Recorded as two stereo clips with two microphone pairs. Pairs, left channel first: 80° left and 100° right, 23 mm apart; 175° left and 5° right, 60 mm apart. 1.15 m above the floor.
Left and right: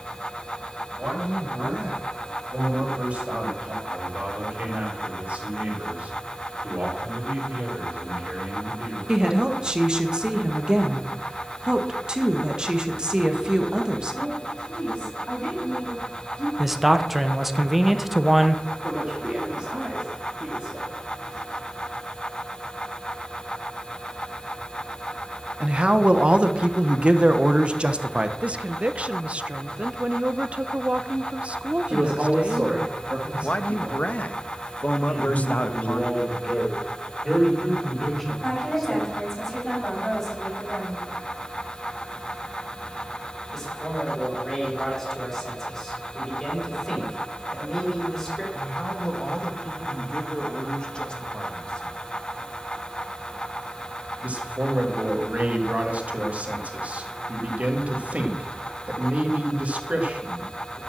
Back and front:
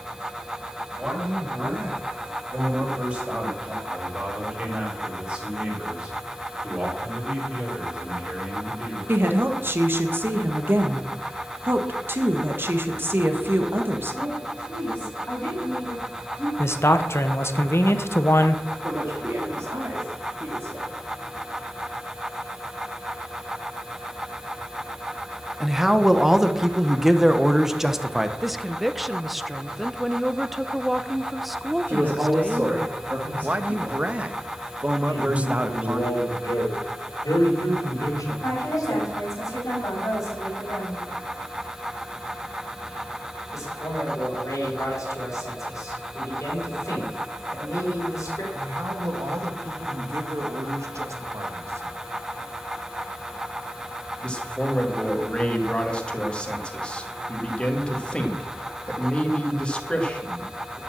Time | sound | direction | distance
1.0 | a man speaking | 70° right | 4.5 m
3.9 | a man speaking | 75° right | 4 m
9.1 | a woman speaking | 50° right | 1.5 m
14.1 | a woman speaking | 115° left | 6.5 m
16.6 | a man speaking | 175° right | 0.8 m
18.8 | a woman speaking | 45° right | 2 m
25.6 | a man speaking | 85° right | 1.0 m
28.4 | a woman speaking | 90° right | 0.7 m
31.9 | a man speaking | 60° right | 2.5 m
33.4 | a man speaking | 65° left | 0.8 m
35.1 | a man speaking | 155° left | 3.5 m
38.4 | a woman speaking | 150° left | 6 m
43.5 | a man speaking | 150° left | 5.5 m
48.5 | a man speaking | 30° left | 2 m
54.2 | a man speaking | 110° right | 1.7 m